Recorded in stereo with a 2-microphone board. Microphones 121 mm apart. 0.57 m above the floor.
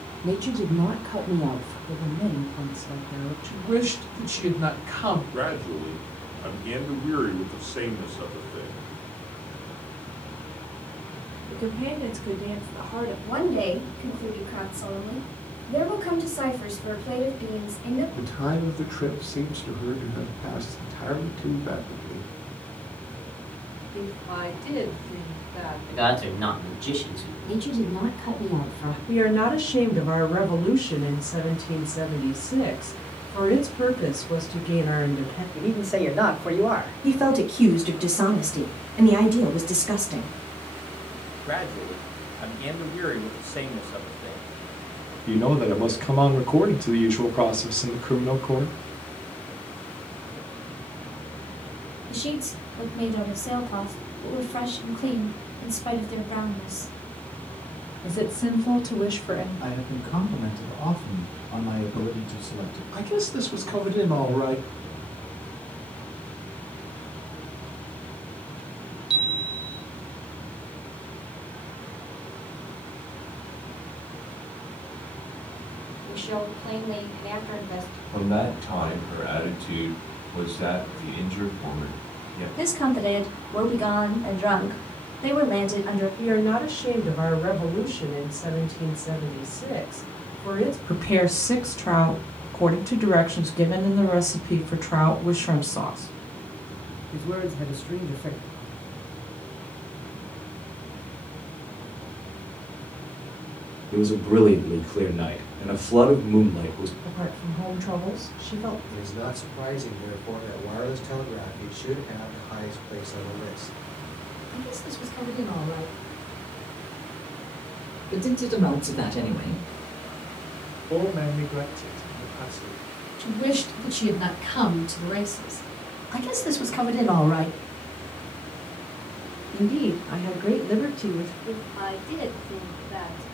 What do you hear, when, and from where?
0.2 s a woman speaking: 30° right (ahead or behind), 0.7 m
1.9 s a woman speaking: 15° left (ahead or behind), 0.6 m
3.4 s a woman speaking: 20° right (ahead or behind), 0.9 m
5.3 s a man speaking: 20° right (ahead or behind), 0.7 m
11.5 s a woman speaking: 30° right (ahead or behind), 0.8 m
13.2 s a woman speaking: 60° left (ahead or behind), 1.4 m
18.1 s a man speaking: 30° left (ahead or behind), 1.2 m
23.9 s a woman speaking: 30° left (ahead or behind), 1.4 m
25.9 s a man speaking: 5° left (ahead or behind), 1.6 m
27.4 s a woman speaking: 55° left (ahead or behind), 1.7 m
29.1 s a woman speaking: 35° left (ahead or behind), 1.0 m
35.5 s a man speaking: centre (ahead or behind), 1.0 m
37.0 s a woman speaking: 10° right (ahead or behind), 1.1 m
41.5 s a man speaking: 15° left (ahead or behind), 0.6 m
45.3 s a man speaking: 10° left (ahead or behind), 0.6 m
52.1 s a woman speaking: 55° left (ahead or behind), 1.0 m
58.0 s a woman speaking: 35° left (ahead or behind), 0.7 m
59.6 s a man speaking: 40° left (ahead or behind), 1.7 m
62.9 s a man speaking: 25° right (ahead or behind), 1.3 m
69.1 s a chime: 5° right (ahead or behind), 0.6 m
76.0 s a woman speaking: 45° left (ahead or behind), 1.6 m
78.1 s a man speaking: 30° left (ahead or behind), 1.7 m
82.6 s a woman speaking: 20° left (ahead or behind), 1.2 m
86.2 s a woman speaking: 30° left (ahead or behind), 1.3 m
90.9 s a woman speaking: 25° left (ahead or behind), 0.6 m
97.1 s a man speaking: 15° left (ahead or behind), 0.7 m
103.9 s a man speaking: 10° right (ahead or behind), 1.1 m
107.0 s a woman speaking: 30° right (ahead or behind), 0.9 m
108.9 s a man speaking: 35° left (ahead or behind), 1.5 m
114.5 s a man speaking: 50° left (ahead or behind), 1.8 m
118.1 s a man speaking: 20° left (ahead or behind), 1.6 m
120.9 s a man speaking: 10° right (ahead or behind), 0.8 m
123.2 s a woman speaking: 60° left (ahead or behind), 1.6 m
126.1 s a man speaking: 20° left (ahead or behind), 1.0 m
129.5 s a woman speaking: 10° left (ahead or behind), 0.6 m
131.4 s a woman speaking: 20° left (ahead or behind), 0.9 m